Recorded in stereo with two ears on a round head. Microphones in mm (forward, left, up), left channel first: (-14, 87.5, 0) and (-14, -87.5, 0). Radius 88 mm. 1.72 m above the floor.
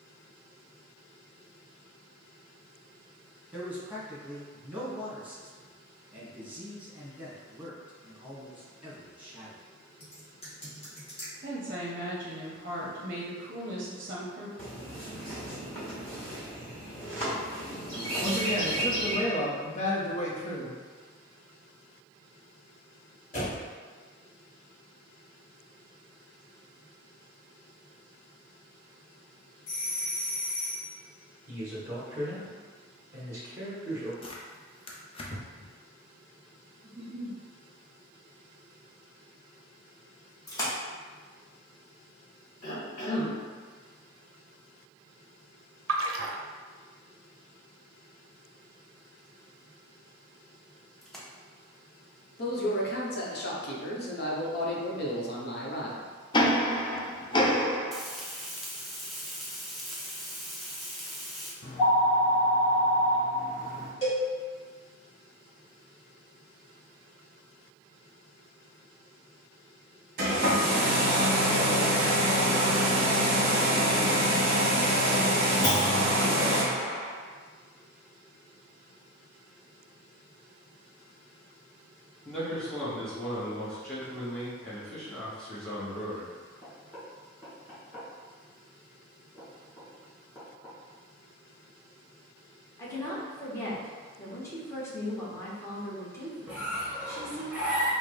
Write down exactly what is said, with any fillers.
There was practically no water system, and disease and death lurked in almost every shadow. Hence, I imagine, in part, made the coolness of some once again, it took the rail up and batted the way through. He is a doctor now, and his characters are... Close your accounts at the shopkeepers, and I will audit your bills on my arrival. Nucker Swan is one of the most gentlemanly and efficient officers on the road. I cannot forget that when she first knew what my father would do, she said,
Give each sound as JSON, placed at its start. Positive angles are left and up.
{"t": 3.5, "sound": "a man speaking", "side_deg": -10, "distance_m": 1.4}
{"t": 10.0, "sound": "typing on a keyboard", "side_deg": 30, "distance_m": 1.8}
{"t": 11.4, "sound": "a woman speaking", "side_deg": -45, "distance_m": 0.8}
{"t": 14.6, "sound": "a bird", "side_deg": 10, "distance_m": 1.8}
{"t": 18.2, "sound": "a man speaking", "side_deg": 35, "distance_m": 0.7}
{"t": 23.3, "sound": "a door slam", "side_deg": 40, "distance_m": 1.5}
{"t": 29.7, "sound": "a doorbell", "side_deg": 65, "distance_m": 0.9}
{"t": 31.5, "sound": "a man speaking", "side_deg": -15, "distance_m": 1.4}
{"t": 34.2, "sound": "tearing paper", "side_deg": 25, "distance_m": 0.5}
{"t": 36.8, "sound": "a giggle", "side_deg": -20, "distance_m": 1.7}
{"t": 40.5, "sound": "a splash", "side_deg": 20, "distance_m": 1.1}
{"t": 42.6, "sound": "a cough", "side_deg": 40, "distance_m": 1.9}
{"t": 45.9, "sound": "a splash", "side_deg": -75, "distance_m": 0.5}
{"t": 51.0, "sound": "a splash", "side_deg": 0, "distance_m": 0.7}
{"t": 52.4, "sound": "a man speaking", "side_deg": 55, "distance_m": 1.0}
{"t": 56.3, "sound": "ticking", "side_deg": 25, "distance_m": 0.5}
{"t": 57.9, "sound": "frying", "side_deg": 0, "distance_m": 0.7}
{"t": 61.6, "sound": "a phone ringing", "side_deg": 30, "distance_m": 0.7}
{"t": 64.0, "sound": "a cowbell", "side_deg": 30, "distance_m": 1.5}
{"t": 70.2, "sound": "a hair dryer", "side_deg": -45, "distance_m": 1.0}
{"t": 75.6, "sound": "a clunk", "side_deg": 35, "distance_m": 0.9}
{"t": 82.2, "sound": "a man speaking", "side_deg": 5, "distance_m": 1.2}
{"t": 86.6, "sound": "knocking", "side_deg": -5, "distance_m": 1.7}
{"t": 92.8, "sound": "a woman speaking", "side_deg": 15, "distance_m": 1.2}
{"t": 96.5, "sound": "a squeak", "side_deg": -5, "distance_m": 1.1}